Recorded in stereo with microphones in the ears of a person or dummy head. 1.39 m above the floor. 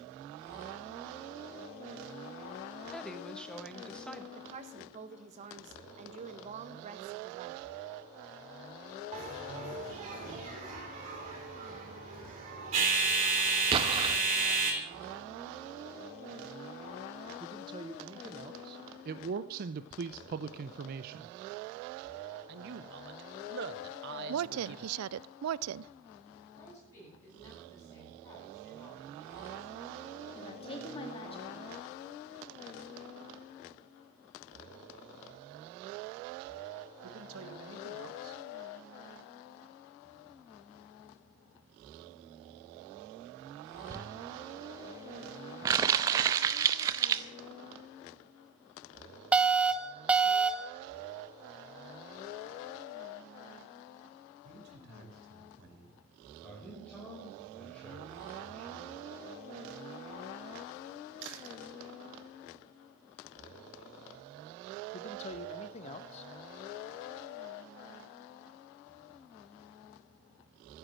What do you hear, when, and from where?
2.9 s a woman speaking: 5° left (ahead or behind), 1.5 m
4.3 s a woman speaking: 40° right (ahead or behind), 1.4 m
9.1 s a bell: 40° right (ahead or behind), 4 m
13.7 s an explosion: 30° right (ahead or behind), 1.2 m
17.4 s a man speaking: 25° right (ahead or behind), 1.0 m
19.1 s a man speaking: 55° right (ahead or behind), 0.8 m
22.5 s a man speaking: 60° right (ahead or behind), 0.9 m
24.3 s a woman speaking: 85° right, 0.5 m
26.5 s a woman speaking: 15° left (ahead or behind), 10 m
30.4 s a woman speaking: 25° left (ahead or behind), 2.5 m
37.0 s a man speaking: 80° right, 2 m
43.9 s crumpling: 20° right (ahead or behind), 0.8 m
49.3 s an alarm: 5° right (ahead or behind), 0.9 m
54.4 s a man speaking: 65° right (ahead or behind), 6 m
56.4 s a man speaking: 5° left (ahead or behind), 5 m
61.2 s chewing: 70° right (ahead or behind), 5.5 m
64.9 s a man speaking: 40° left (ahead or behind), 1.2 m